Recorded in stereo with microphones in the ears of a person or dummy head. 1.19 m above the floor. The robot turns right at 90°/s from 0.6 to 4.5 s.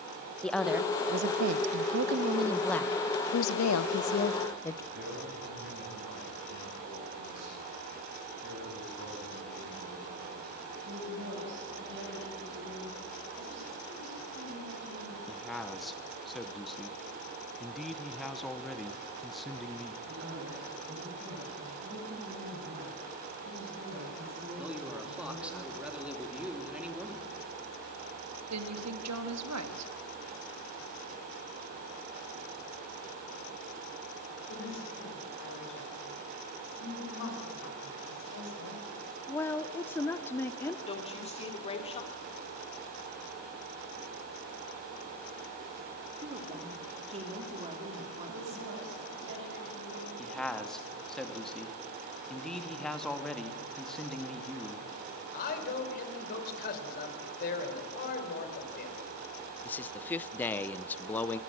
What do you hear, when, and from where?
0.4 s a woman speaking: 175° left, 0.8 m; by 4.8 s 165° left, 0.8 m
4.9 s a man speaking: 65° right (ahead or behind), 7.5 m
10.8 s a woman speaking: 60° right (ahead or behind), 8.5 m
15.3 s a man speaking: centre (ahead or behind), 0.9 m
20.1 s a woman speaking: 25° right (ahead or behind), 9 m
24.6 s a man speaking: 5° right (ahead or behind), 2.5 m
28.5 s a woman speaking: 80° right, 2 m
34.5 s a woman speaking: 65° left (ahead or behind), 6 m
39.3 s a woman speaking: 15° left (ahead or behind), 0.8 m
40.9 s a woman speaking: 30° left (ahead or behind), 2.5 m
46.2 s a woman speaking: 30° right (ahead or behind), 3.5 m
48.3 s a woman speaking: 65° right (ahead or behind), 7.5 m
50.2 s a man speaking: 5° left (ahead or behind), 1.6 m
55.3 s a man speaking: 50° left (ahead or behind), 4 m
59.6 s a man speaking: 10° left (ahead or behind), 0.7 m